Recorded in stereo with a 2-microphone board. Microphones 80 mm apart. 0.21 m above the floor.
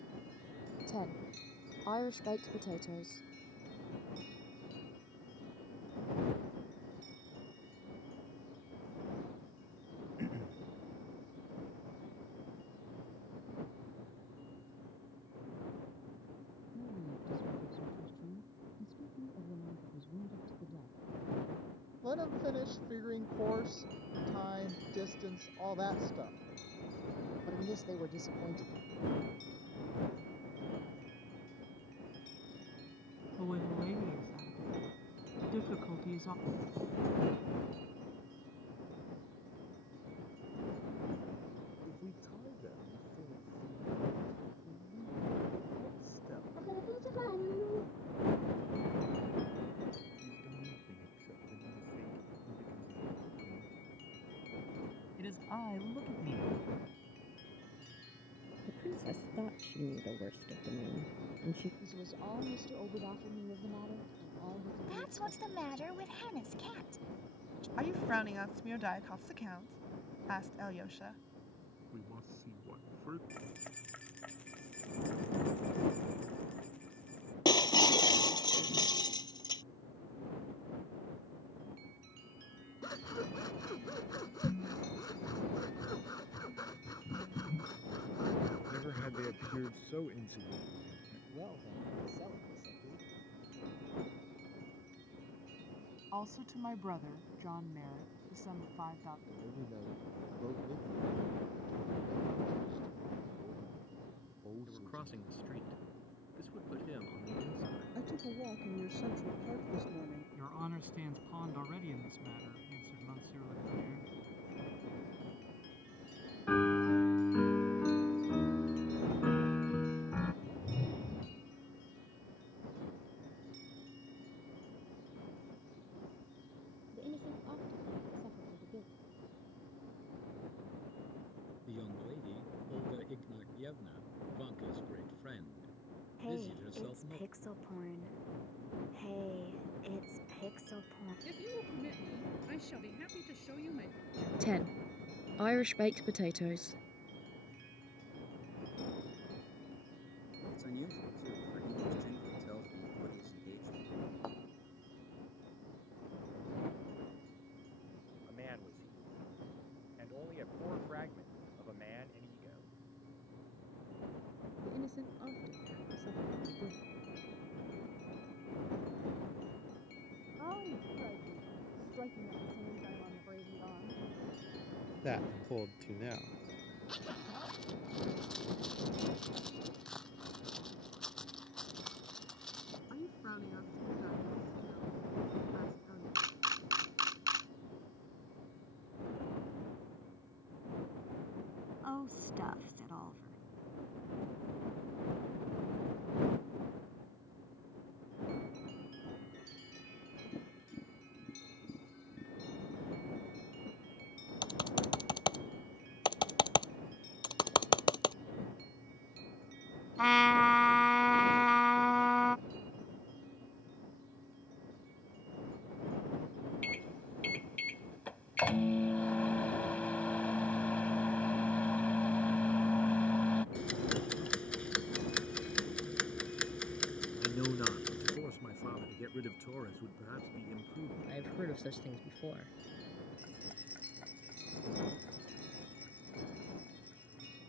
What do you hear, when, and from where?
0.9 s a woman speaking: 80° left
10.2 s throat clearing: 40° right (ahead or behind)
16.7 s a woman speaking: 55° left (ahead or behind)
22.0 s a woman speaking: 70° right (ahead or behind)
27.5 s a man speaking: 55° left (ahead or behind)
33.4 s a woman speaking: 20° left (ahead or behind)
36.5 s crumpling: 40° right (ahead or behind)
41.9 s a man speaking: 30° left (ahead or behind)
46.6 s singing: 45° left (ahead or behind)
50.2 s a man speaking: 20° right (ahead or behind)
55.2 s a man speaking: 25° left (ahead or behind)
58.7 s a woman speaking: 30° right (ahead or behind)
61.8 s a woman speaking: 80° right
64.9 s a woman speaking: 10° left (ahead or behind)
67.8 s a woman speaking: 5° right (ahead or behind)
71.9 s a man speaking: 40° right (ahead or behind)
73.3 s keys jangling: 15° left (ahead or behind)
77.5 s breaking glass: 65° left (ahead or behind)
82.8 s scissors: 55° left (ahead or behind)
88.7 s a man speaking: 20° left (ahead or behind)
91.3 s a man speaking: 55° right (ahead or behind)
96.1 s a woman speaking: 40° right (ahead or behind)
99.3 s a man speaking: 75° right (ahead or behind)
104.7 s a man speaking: 15° left (ahead or behind)
108.0 s a woman speaking: 55° right (ahead or behind)
110.3 s a man speaking: 25° right (ahead or behind)
116.5 s a piano: 20° left (ahead or behind)
120.4 s a whoosh: 55° left (ahead or behind)
126.9 s a woman speaking: 80° right
131.7 s a man speaking: 5° left (ahead or behind)
136.2 s a woman speaking: 5° left (ahead or behind)
141.2 s a woman speaking: 5° left (ahead or behind)
144.4 s a woman speaking: 10° right (ahead or behind)
150.5 s a man speaking: 40° left (ahead or behind)
154.2 s a thud: 10° right (ahead or behind)
158.3 s a man speaking: 30° right (ahead or behind)
164.6 s a woman speaking: 55° right (ahead or behind)
170.4 s a woman speaking: 65° right (ahead or behind)
175.0 s a man speaking: 5° left (ahead or behind)
176.9 s a zipper: 10° left (ahead or behind)
182.9 s a woman speaking: 60° left (ahead or behind)
186.2 s a camera shutter: 55° right (ahead or behind)
191.8 s a woman speaking: 25° right (ahead or behind)
200.3 s tapping: 50° left (ahead or behind)
204.4 s typing on a keyboard: 80° left
210.0 s a trumpet: centre (ahead or behind)
216.6 s a microwave: 20° left (ahead or behind)
223.6 s ticking: 15° left (ahead or behind)
227.2 s a man speaking: 35° left (ahead or behind)
231.1 s a man speaking: 15° left (ahead or behind)
233.2 s keys jangling: 15° right (ahead or behind)